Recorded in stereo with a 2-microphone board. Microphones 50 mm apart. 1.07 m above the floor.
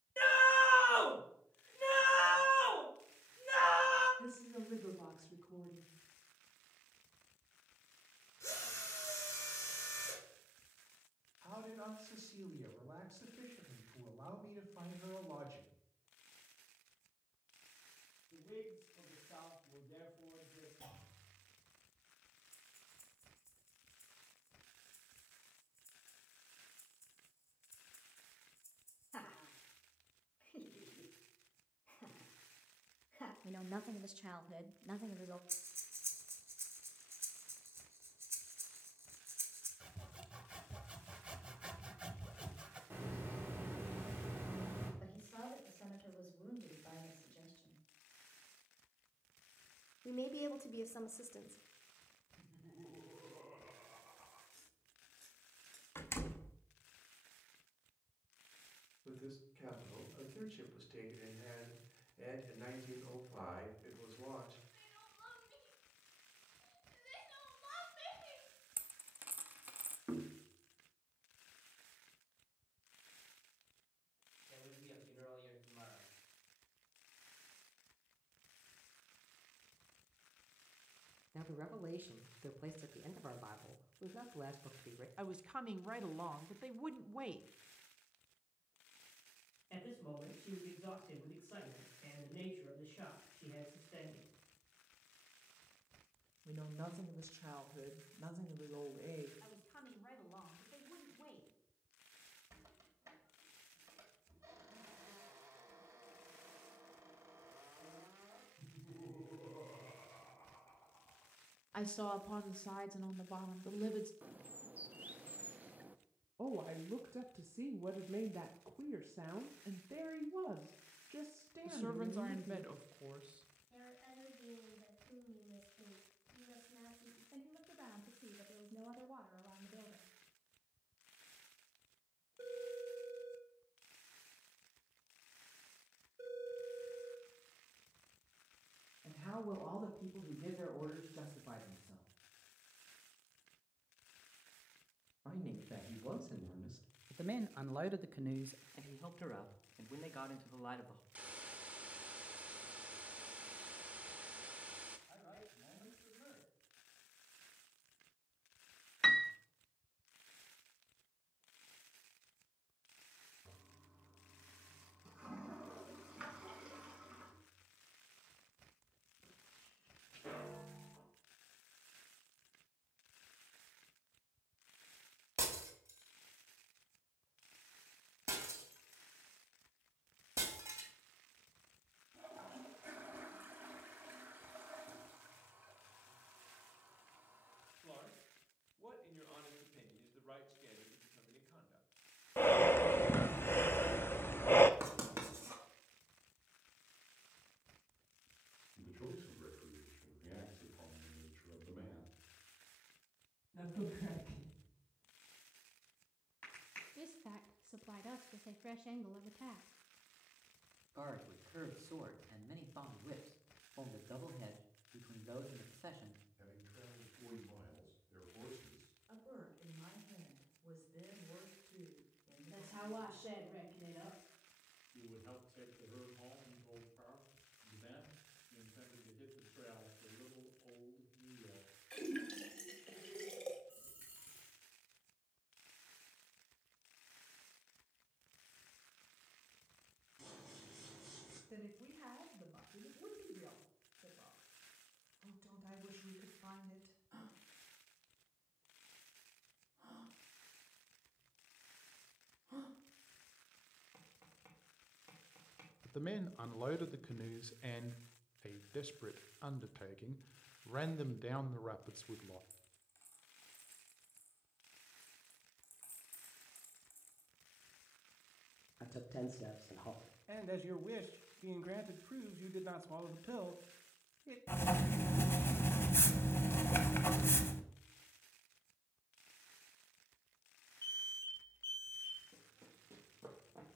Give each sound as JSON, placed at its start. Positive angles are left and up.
{"t": 0.2, "sound": "a scream", "side_deg": 35, "distance_m": 2.5}
{"t": 4.2, "sound": "a woman speaking", "side_deg": 5, "distance_m": 5.5}
{"t": 8.4, "sound": "a drill", "side_deg": 75, "distance_m": 3.0}
{"t": 11.4, "sound": "a man speaking", "side_deg": -75, "distance_m": 3.0}
{"t": 18.3, "sound": "a man speaking", "side_deg": 65, "distance_m": 2.5}
{"t": 20.8, "sound": "a clunk", "side_deg": 15, "distance_m": 6.5}
{"t": 22.5, "sound": "breathing", "side_deg": 65, "distance_m": 1.9}
{"t": 29.1, "sound": "laughter", "side_deg": 30, "distance_m": 1.6}
{"t": 33.4, "sound": "a woman speaking", "side_deg": -15, "distance_m": 1.1}
{"t": 35.5, "sound": "breathing", "side_deg": -55, "distance_m": 1.4}
{"t": 39.8, "sound": "sawing", "side_deg": -20, "distance_m": 1.1}
{"t": 42.9, "sound": "a hiss", "side_deg": -45, "distance_m": 3.0}
{"t": 45.0, "sound": "a woman speaking", "side_deg": 25, "distance_m": 4.0}
{"t": 50.0, "sound": "a woman speaking", "side_deg": 65, "distance_m": 1.0}
{"t": 52.4, "sound": "laughter", "side_deg": -25, "distance_m": 3.0}
{"t": 54.5, "sound": "tapping", "side_deg": 5, "distance_m": 5.5}
{"t": 56.0, "sound": "a door slam", "side_deg": 50, "distance_m": 0.7}
{"t": 59.0, "sound": "a man speaking", "side_deg": 0, "distance_m": 4.0}
{"t": 64.7, "sound": "crying", "side_deg": 10, "distance_m": 3.0}
{"t": 68.8, "sound": "a dropped coin", "side_deg": -35, "distance_m": 0.5}
{"t": 70.1, "sound": "knocking", "side_deg": -65, "distance_m": 1.4}
{"t": 74.5, "sound": "a man speaking", "side_deg": 20, "distance_m": 6.5}
{"t": 81.3, "sound": "a man speaking", "side_deg": -40, "distance_m": 0.9}
{"t": 85.2, "sound": "a woman speaking", "side_deg": -20, "distance_m": 0.5}
{"t": 89.7, "sound": "a man speaking", "side_deg": 40, "distance_m": 4.5}
{"t": 96.5, "sound": "a woman speaking", "side_deg": -60, "distance_m": 1.4}
{"t": 99.4, "sound": "a woman speaking", "side_deg": 30, "distance_m": 2.5}
{"t": 102.5, "sound": "a squeak", "side_deg": -80, "distance_m": 2.0}
{"t": 108.6, "sound": "laughter", "side_deg": 50, "distance_m": 4.0}
{"t": 111.7, "sound": "a woman speaking", "side_deg": 20, "distance_m": 1.1}
{"t": 114.2, "sound": "a bird", "side_deg": -35, "distance_m": 0.5}
{"t": 116.4, "sound": "a woman speaking", "side_deg": -65, "distance_m": 0.7}
{"t": 121.7, "sound": "a woman speaking", "side_deg": -25, "distance_m": 1.1}
{"t": 123.7, "sound": "a woman speaking", "side_deg": 5, "distance_m": 6.0}
{"t": 127.3, "sound": "a woman speaking", "side_deg": -40, "distance_m": 1.4}
{"t": 132.4, "sound": "a phone ringing", "side_deg": -80, "distance_m": 2.5}
{"t": 139.0, "sound": "a man speaking", "side_deg": 0, "distance_m": 1.7}
{"t": 145.2, "sound": "a man speaking", "side_deg": -20, "distance_m": 2.0}
{"t": 147.1, "sound": "a man speaking", "side_deg": -35, "distance_m": 0.6}
{"t": 148.7, "sound": "a man speaking", "side_deg": 25, "distance_m": 1.2}
{"t": 151.2, "sound": "a hiss", "side_deg": -25, "distance_m": 0.7}
{"t": 155.1, "sound": "a man speaking", "side_deg": 55, "distance_m": 5.5}
{"t": 159.0, "sound": "a piano", "side_deg": 5, "distance_m": 0.5}
{"t": 163.4, "sound": "a toilet flushing", "side_deg": -20, "distance_m": 3.0}
{"t": 169.2, "sound": "footsteps", "side_deg": 20, "distance_m": 3.5}
{"t": 175.4, "sound": "breaking glass", "side_deg": -75, "distance_m": 2.0}
{"t": 182.1, "sound": "a toilet flushing", "side_deg": -45, "distance_m": 1.6}
{"t": 187.8, "sound": "a man speaking", "side_deg": 0, "distance_m": 3.0}
{"t": 192.4, "sound": "breathing", "side_deg": 45, "distance_m": 0.6}
{"t": 194.8, "sound": "writing", "side_deg": -60, "distance_m": 2.5}
{"t": 198.8, "sound": "a man speaking", "side_deg": 25, "distance_m": 5.0}
{"t": 203.5, "sound": "a crack", "side_deg": 30, "distance_m": 6.5}
{"t": 206.9, "sound": "a woman speaking", "side_deg": -20, "distance_m": 0.7}
{"t": 210.9, "sound": "a man speaking", "side_deg": -80, "distance_m": 1.5}
{"t": 216.4, "sound": "a man speaking", "side_deg": -60, "distance_m": 4.0}
{"t": 219.1, "sound": "a woman speaking", "side_deg": -60, "distance_m": 4.0}
{"t": 222.5, "sound": "a woman speaking", "side_deg": -60, "distance_m": 3.0}
{"t": 224.9, "sound": "a man speaking", "side_deg": 10, "distance_m": 6.0}
{"t": 231.9, "sound": "a splash", "side_deg": 15, "distance_m": 1.6}
{"t": 233.7, "sound": "a dropped coin", "side_deg": -30, "distance_m": 3.5}
{"t": 240.2, "sound": "scissors", "side_deg": -5, "distance_m": 3.5}
{"t": 241.5, "sound": "a woman speaking", "side_deg": -55, "distance_m": 1.8}
{"t": 247.1, "sound": "a gasp", "side_deg": -80, "distance_m": 2.0}
{"t": 253.9, "sound": "tapping", "side_deg": -65, "distance_m": 2.0}
{"t": 255.8, "sound": "a man speaking", "side_deg": 20, "distance_m": 0.6}
{"t": 262.5, "sound": "a dropped coin", "side_deg": 50, "distance_m": 1.7}
{"t": 268.8, "sound": "a man speaking", "side_deg": 60, "distance_m": 0.9}
{"t": 270.3, "sound": "a man speaking", "side_deg": -60, "distance_m": 0.9}
{"t": 274.5, "sound": "writing", "side_deg": 50, "distance_m": 0.9}
{"t": 280.8, "sound": "an alarm", "side_deg": 55, "distance_m": 5.0}
{"t": 282.3, "sound": "running footsteps", "side_deg": -50, "distance_m": 1.8}